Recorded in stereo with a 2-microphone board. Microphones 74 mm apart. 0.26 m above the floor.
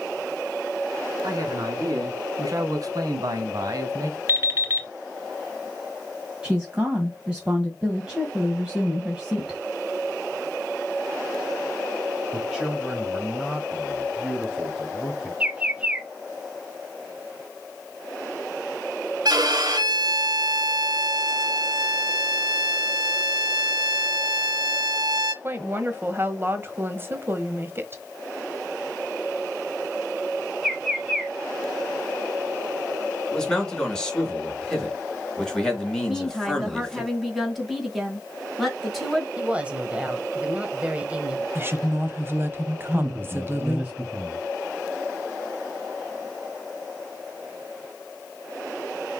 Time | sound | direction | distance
1.2 | a man speaking | 55° right (ahead or behind) | 2.5 m
4.3 | an alarm clock | 35° right (ahead or behind) | 2 m
6.4 | a woman speaking | 15° right (ahead or behind) | 2.0 m
12.3 | a man speaking | 5° right (ahead or behind) | 1.7 m
15.4 | a bird | 15° right (ahead or behind) | 1.2 m
19.2 | a violin | 60° right (ahead or behind) | 1.7 m
25.4 | a woman speaking | 30° right (ahead or behind) | 1.2 m
30.6 | a bird | 5° right (ahead or behind) | 4 m
33.3 | a man speaking | 10° left (ahead or behind) | 3.5 m
36.1 | a woman speaking | centre (ahead or behind) | 3 m
39.4 | a woman speaking | 15° right (ahead or behind) | 1.2 m
41.5 | a woman speaking | 30° right (ahead or behind) | 1.1 m
42.9 | a man speaking | 15° right (ahead or behind) | 3 m